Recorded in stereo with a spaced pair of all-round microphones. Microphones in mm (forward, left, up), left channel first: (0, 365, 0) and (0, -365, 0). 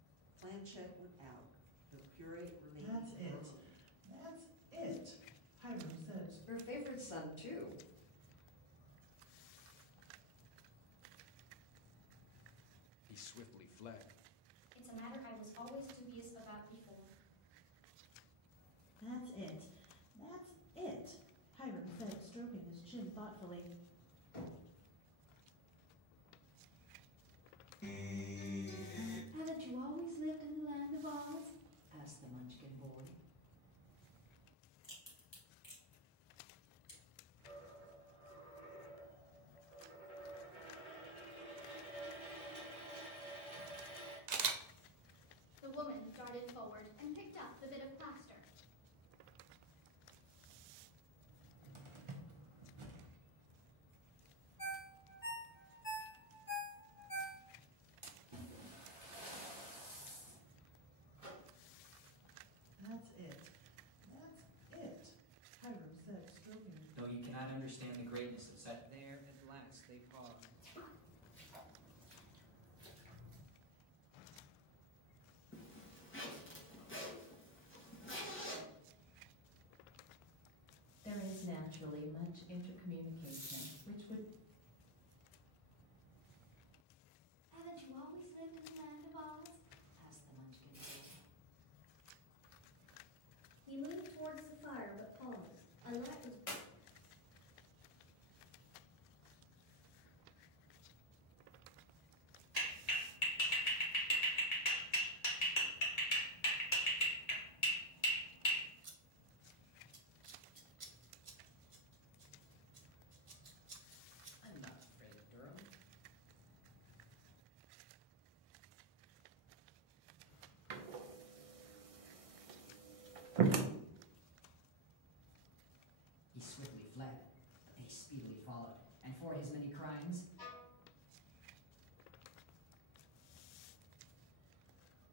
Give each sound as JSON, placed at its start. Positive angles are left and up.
{"t": 0.4, "sound": "a woman speaking", "side_deg": -35, "distance_m": 0.8}
{"t": 2.8, "sound": "a woman speaking", "side_deg": -55, "distance_m": 1.9}
{"t": 6.5, "sound": "a woman speaking", "side_deg": 40, "distance_m": 1.1}
{"t": 13.1, "sound": "a man speaking", "side_deg": 75, "distance_m": 0.6}
{"t": 14.8, "sound": "a woman speaking", "side_deg": 45, "distance_m": 1.4}
{"t": 19.0, "sound": "a woman speaking", "side_deg": 10, "distance_m": 0.7}
{"t": 24.3, "sound": "knocking", "side_deg": 75, "distance_m": 1.5}
{"t": 27.8, "sound": "a guitar", "side_deg": 15, "distance_m": 0.7}
{"t": 29.3, "sound": "a woman speaking", "side_deg": -10, "distance_m": 0.9}
{"t": 34.8, "sound": "a crack", "side_deg": 40, "distance_m": 1.5}
{"t": 37.5, "sound": "a dropped coin", "side_deg": -55, "distance_m": 1.9}
{"t": 44.3, "sound": "a camera shutter", "side_deg": -70, "distance_m": 0.7}
{"t": 45.6, "sound": "a woman speaking", "side_deg": 45, "distance_m": 0.9}
{"t": 51.3, "sound": "a cupboard door", "side_deg": -45, "distance_m": 0.7}
{"t": 54.6, "sound": "a ringtone", "side_deg": 25, "distance_m": 1.2}
{"t": 58.0, "sound": "a splash", "side_deg": -35, "distance_m": 1.4}
{"t": 61.2, "sound": "a microwave", "side_deg": -50, "distance_m": 1.7}
{"t": 62.8, "sound": "a woman speaking", "side_deg": -60, "distance_m": 2.0}
{"t": 67.0, "sound": "a man speaking", "side_deg": -65, "distance_m": 2.5}
{"t": 68.9, "sound": "a man speaking", "side_deg": -65, "distance_m": 0.8}
{"t": 70.5, "sound": "footsteps", "side_deg": 15, "distance_m": 2.0}
{"t": 75.5, "sound": "a zipper", "side_deg": 15, "distance_m": 0.9}
{"t": 81.0, "sound": "a woman speaking", "side_deg": 10, "distance_m": 1.3}
{"t": 83.2, "sound": "a dropped coin", "side_deg": -5, "distance_m": 1.3}
{"t": 87.5, "sound": "a woman speaking", "side_deg": -80, "distance_m": 1.7}
{"t": 90.7, "sound": "a rattle", "side_deg": -20, "distance_m": 1.5}
{"t": 93.7, "sound": "a woman speaking", "side_deg": 85, "distance_m": 1.7}
{"t": 96.5, "sound": "a clap", "side_deg": 50, "distance_m": 1.1}
{"t": 102.6, "sound": "a clap", "side_deg": 60, "distance_m": 1.3}
{"t": 108.8, "sound": "scissors", "side_deg": -45, "distance_m": 0.7}
{"t": 114.4, "sound": "a man speaking", "side_deg": 45, "distance_m": 0.9}
{"t": 120.7, "sound": "a door slam", "side_deg": -55, "distance_m": 0.5}
{"t": 126.3, "sound": "a man speaking", "side_deg": 30, "distance_m": 1.6}
{"t": 130.4, "sound": "a violin", "side_deg": 30, "distance_m": 1.1}